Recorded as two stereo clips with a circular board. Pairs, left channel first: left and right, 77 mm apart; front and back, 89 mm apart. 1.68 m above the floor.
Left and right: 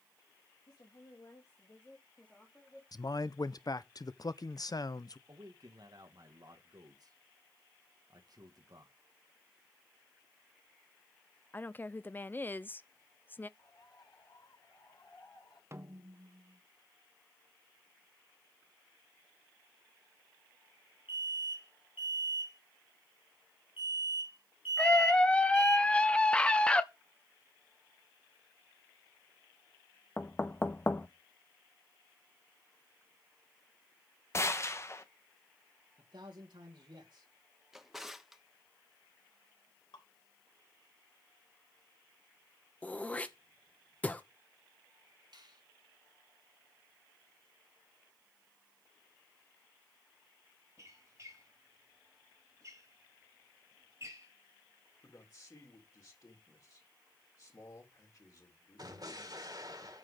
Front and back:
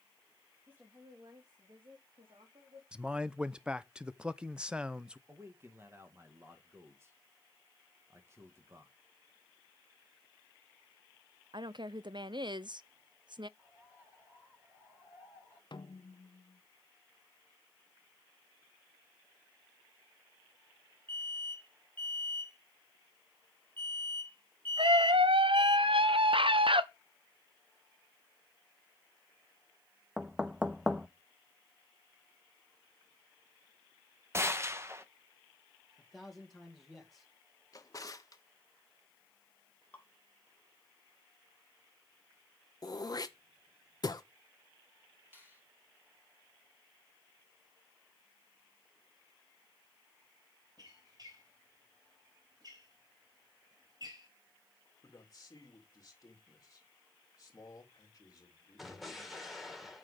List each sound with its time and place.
0.7 s a woman speaking: 110° left, 2.5 m; by 2.8 s 170° left, 3.5 m
2.9 s a man speaking: 105° left, 0.6 m
5.3 s a man speaking: 120° right, 1.7 m
11.5 s a woman speaking: 155° left, 0.5 m
13.6 s a bird: 110° left, 5 m
15.7 s a snare drum: 35° right, 0.6 m
21.1 s an alarm: 155° right, 5 m
24.8 s a scream: 165° left, 0.5 m
30.2 s knocking: 110° left, 0.7 m
34.3 s a gunshot: 130° left, 1.0 m
36.0 s a man speaking: 90° right, 1.9 m
37.7 s a drawer: 5° right, 1.0 m
39.9 s dripping: 70° left, 2 m
42.8 s throat clearing: 25° left, 0.9 m
45.3 s a finger snap: 115° right, 4.5 m
50.8 s a squeak: 140° right, 4.5 m
55.0 s a man speaking: 50° left, 3.5 m
58.8 s an explosion: 95° right, 2 m